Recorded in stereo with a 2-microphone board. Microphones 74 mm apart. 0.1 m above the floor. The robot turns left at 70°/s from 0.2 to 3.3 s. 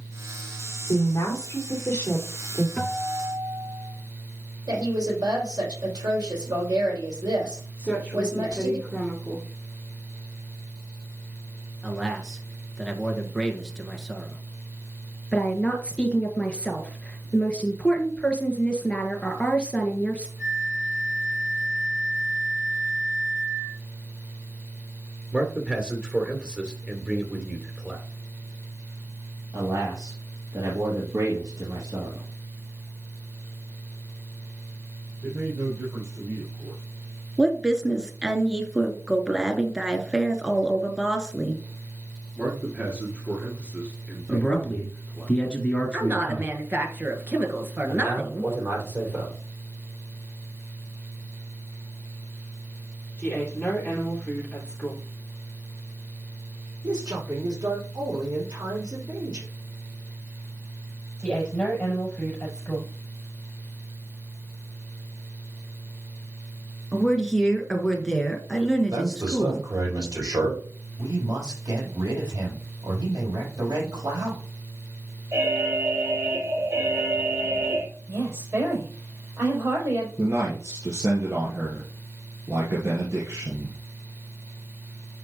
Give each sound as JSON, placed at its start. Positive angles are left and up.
{"t": 0.9, "sound": "a woman speaking", "azimuth_deg": 100, "distance_m": 3.5}
{"t": 2.8, "sound": "a guitar", "azimuth_deg": 0, "distance_m": 1.2}
{"t": 4.7, "sound": "a woman speaking", "side_deg": -70, "distance_m": 4.0}
{"t": 7.8, "sound": "a woman speaking", "side_deg": -10, "distance_m": 2.0}
{"t": 11.8, "sound": "a man speaking", "side_deg": 0, "distance_m": 1.3}
{"t": 15.3, "sound": "a woman speaking", "side_deg": 15, "distance_m": 1.4}
{"t": 20.4, "sound": "a flute", "side_deg": -65, "distance_m": 3.5}
{"t": 25.3, "sound": "a man speaking", "side_deg": -20, "distance_m": 2.0}
{"t": 29.5, "sound": "a man speaking", "side_deg": -55, "distance_m": 2.5}
{"t": 35.2, "sound": "a man speaking", "side_deg": -60, "distance_m": 3.5}
{"t": 37.4, "sound": "a woman speaking", "side_deg": -10, "distance_m": 1.1}
{"t": 42.4, "sound": "a man speaking", "side_deg": -15, "distance_m": 1.9}
{"t": 44.3, "sound": "a man speaking", "side_deg": 15, "distance_m": 1.8}
{"t": 45.9, "sound": "a woman speaking", "side_deg": -30, "distance_m": 1.4}
{"t": 47.9, "sound": "a man speaking", "side_deg": -35, "distance_m": 4.0}
{"t": 53.2, "sound": "a woman speaking", "side_deg": 20, "distance_m": 3.5}
{"t": 56.8, "sound": "a man speaking", "side_deg": -70, "distance_m": 4.5}
{"t": 61.2, "sound": "a woman speaking", "side_deg": 15, "distance_m": 5.0}
{"t": 66.9, "sound": "a woman speaking", "side_deg": 10, "distance_m": 1.2}
{"t": 68.9, "sound": "a man speaking", "side_deg": -60, "distance_m": 4.5}
{"t": 71.0, "sound": "a man speaking", "side_deg": -65, "distance_m": 4.5}
{"t": 75.3, "sound": "an alarm", "side_deg": -45, "distance_m": 2.5}
{"t": 78.1, "sound": "a woman speaking", "side_deg": -45, "distance_m": 4.0}
{"t": 80.2, "sound": "a man speaking", "side_deg": -45, "distance_m": 2.0}